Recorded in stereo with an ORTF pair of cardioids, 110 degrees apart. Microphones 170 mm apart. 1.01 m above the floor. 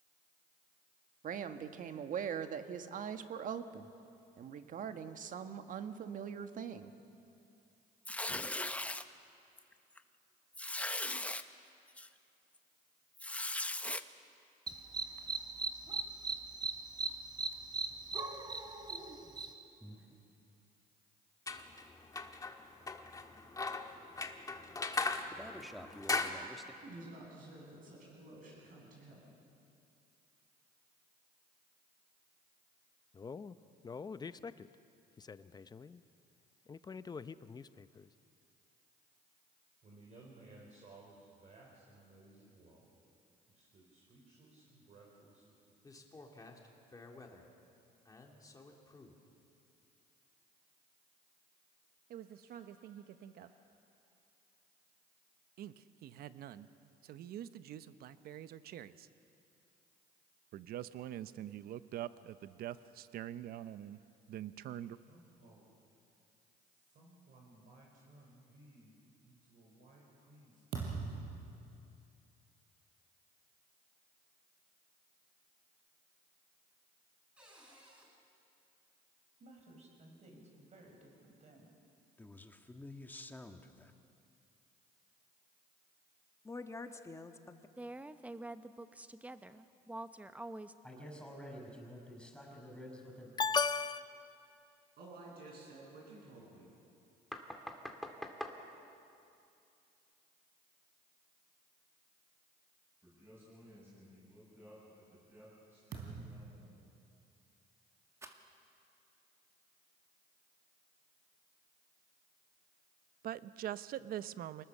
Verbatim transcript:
Graham became aware that his eyes were open and regarding some unfamiliar thing. Shop you will remember. He does not deserve that such a blow should come to him. No, no, the expected, he said impatiently, and he pointed to a heap of newspapers. When the young man saw this vast and amazing wealth, he stood speechless and breathless. This forecast fair weather, and so it proved. It was the strongest thing he could think of. Ink he had none, so he used the juice of blackberries or cherries. For just one instant he looked up at the death staring down on him, then turned. Oh, someone might turn me into a white priest. Matters and things were very different then. There was a familiar sound to that. Lord Yardsfield's of there they read the books together. Walter always I guess already that you have been stuck in the ribs with a Oh, I just said what you told me. For just one instant he looked up at the death staring down on him. But just at this moment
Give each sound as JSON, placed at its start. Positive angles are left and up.
{"t": 1.2, "sound": "a woman speaking", "azimuth_deg": -50, "distance_m": 1.5}
{"t": 8.1, "sound": "tearing paper", "azimuth_deg": 10, "distance_m": 0.8}
{"t": 14.7, "sound": "a dog barking", "azimuth_deg": -25, "distance_m": 2.0}
{"t": 19.8, "sound": "breathing", "azimuth_deg": -10, "distance_m": 6.0}
{"t": 21.5, "sound": "scissors", "azimuth_deg": 20, "distance_m": 1.5}
{"t": 25.3, "sound": "a man speaking", "azimuth_deg": 0, "distance_m": 1.6}
{"t": 26.8, "sound": "a woman speaking", "azimuth_deg": -55, "distance_m": 9.5}
{"t": 33.1, "sound": "a man speaking", "azimuth_deg": 25, "distance_m": 0.7}
{"t": 39.8, "sound": "a man speaking", "azimuth_deg": -45, "distance_m": 4.5}
{"t": 45.8, "sound": "a man speaking", "azimuth_deg": 20, "distance_m": 3.0}
{"t": 52.1, "sound": "a woman speaking", "azimuth_deg": -70, "distance_m": 0.9}
{"t": 55.6, "sound": "a man speaking", "azimuth_deg": -65, "distance_m": 0.9}
{"t": 60.5, "sound": "a man speaking", "azimuth_deg": -65, "distance_m": 0.7}
{"t": 65.1, "sound": "a man speaking", "azimuth_deg": -55, "distance_m": 5.5}
{"t": 70.7, "sound": "a thud", "azimuth_deg": -65, "distance_m": 5.5}
{"t": 77.4, "sound": "a cupboard door", "azimuth_deg": -10, "distance_m": 9.0}
{"t": 79.4, "sound": "a woman speaking", "azimuth_deg": -40, "distance_m": 5.5}
{"t": 82.2, "sound": "a man speaking", "azimuth_deg": 10, "distance_m": 1.6}
{"t": 86.5, "sound": "a woman speaking", "azimuth_deg": 15, "distance_m": 1.4}
{"t": 87.8, "sound": "a woman speaking", "azimuth_deg": -10, "distance_m": 1.0}
{"t": 90.8, "sound": "a man speaking", "azimuth_deg": 5, "distance_m": 7.0}
{"t": 93.4, "sound": "an alarm", "azimuth_deg": 25, "distance_m": 0.5}
{"t": 95.0, "sound": "a man speaking", "azimuth_deg": -65, "distance_m": 9.5}
{"t": 97.3, "sound": "knocking", "azimuth_deg": 0, "distance_m": 2.0}
{"t": 103.0, "sound": "a man speaking", "azimuth_deg": -15, "distance_m": 8.0}
{"t": 105.9, "sound": "a thud", "azimuth_deg": -65, "distance_m": 3.0}
{"t": 108.2, "sound": "a rattle", "azimuth_deg": -15, "distance_m": 1.8}
{"t": 113.2, "sound": "a woman speaking", "azimuth_deg": -60, "distance_m": 0.7}